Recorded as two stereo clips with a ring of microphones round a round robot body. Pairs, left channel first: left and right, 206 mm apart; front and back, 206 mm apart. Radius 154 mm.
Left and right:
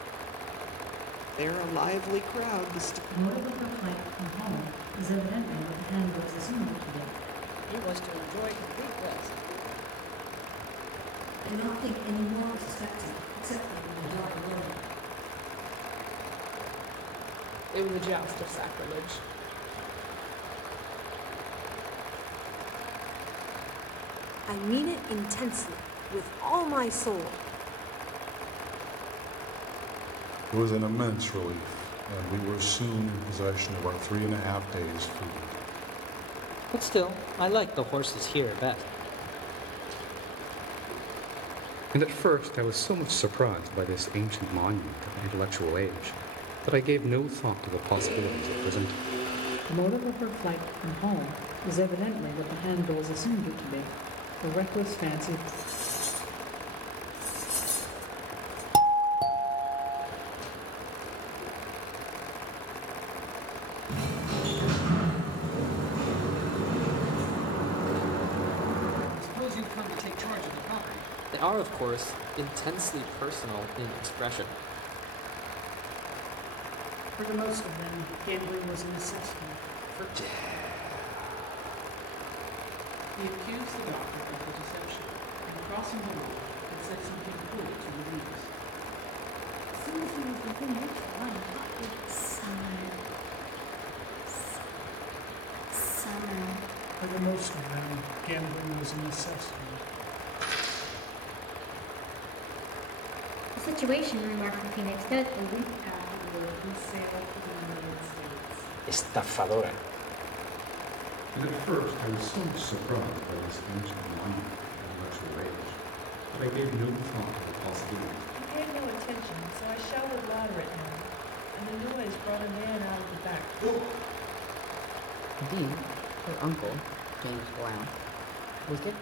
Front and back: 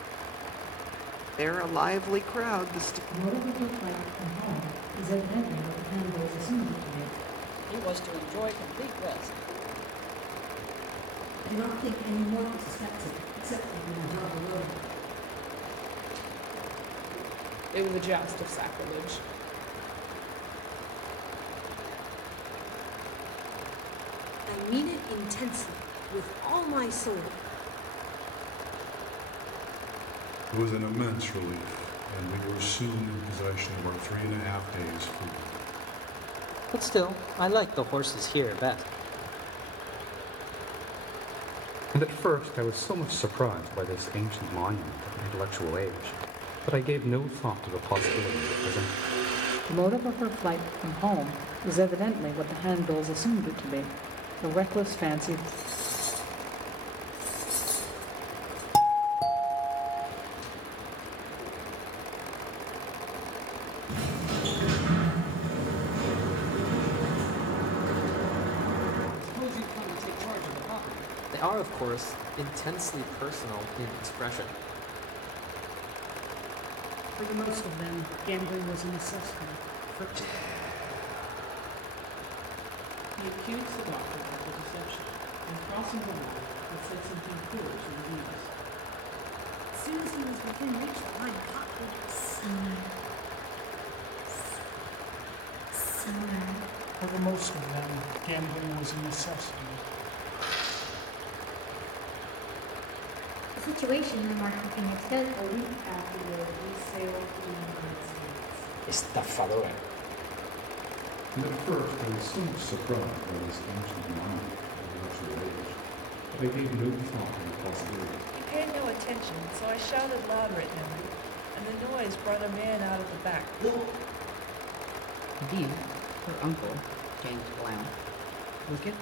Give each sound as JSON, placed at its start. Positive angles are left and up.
{"t": 1.4, "sound": "a woman speaking", "azimuth_deg": 80, "distance_m": 1.3}
{"t": 3.1, "sound": "a woman speaking", "azimuth_deg": -80, "distance_m": 7.0}
{"t": 7.7, "sound": "a man speaking", "azimuth_deg": 60, "distance_m": 1.7}
{"t": 11.4, "sound": "a woman speaking", "azimuth_deg": -40, "distance_m": 7.5}
{"t": 17.7, "sound": "a woman speaking", "azimuth_deg": -145, "distance_m": 1.7}
{"t": 24.5, "sound": "a woman speaking", "azimuth_deg": 15, "distance_m": 1.2}
{"t": 30.5, "sound": "a man speaking", "azimuth_deg": -20, "distance_m": 2.5}
{"t": 36.7, "sound": "a man speaking", "azimuth_deg": 50, "distance_m": 1.0}
{"t": 41.9, "sound": "a man speaking", "azimuth_deg": -80, "distance_m": 1.2}
{"t": 48.0, "sound": "a blender", "azimuth_deg": -165, "distance_m": 3.0}
{"t": 49.7, "sound": "a woman speaking", "azimuth_deg": 105, "distance_m": 1.4}
{"t": 55.5, "sound": "cutlery clinking", "azimuth_deg": 35, "distance_m": 3.5}
{"t": 58.7, "sound": "a doorbell", "azimuth_deg": -55, "distance_m": 1.7}
{"t": 63.9, "sound": "a sliding door", "azimuth_deg": -130, "distance_m": 6.0}
{"t": 69.2, "sound": "a man speaking", "azimuth_deg": -80, "distance_m": 3.5}
{"t": 71.3, "sound": "a man speaking", "azimuth_deg": -55, "distance_m": 1.3}
{"t": 77.2, "sound": "a man speaking", "azimuth_deg": -20, "distance_m": 5.0}
{"t": 80.2, "sound": "whispering", "azimuth_deg": -20, "distance_m": 4.0}
{"t": 83.2, "sound": "a woman speaking", "azimuth_deg": -60, "distance_m": 8.5}
{"t": 89.7, "sound": "a woman speaking", "azimuth_deg": -165, "distance_m": 2.0}
{"t": 92.1, "sound": "whispering", "azimuth_deg": -15, "distance_m": 5.5}
{"t": 97.0, "sound": "a man speaking", "azimuth_deg": 60, "distance_m": 3.0}
{"t": 100.3, "sound": "a dropped coin", "azimuth_deg": -55, "distance_m": 7.5}
{"t": 103.6, "sound": "a woman speaking", "azimuth_deg": -15, "distance_m": 5.5}
{"t": 105.3, "sound": "a woman speaking", "azimuth_deg": -45, "distance_m": 9.5}
{"t": 108.9, "sound": "a man speaking", "azimuth_deg": 5, "distance_m": 1.6}
{"t": 111.3, "sound": "a man speaking", "azimuth_deg": -80, "distance_m": 8.0}
{"t": 118.3, "sound": "a woman speaking", "azimuth_deg": 140, "distance_m": 1.7}
{"t": 123.6, "sound": "a shout", "azimuth_deg": -120, "distance_m": 4.0}
{"t": 125.4, "sound": "a man speaking", "azimuth_deg": 25, "distance_m": 1.9}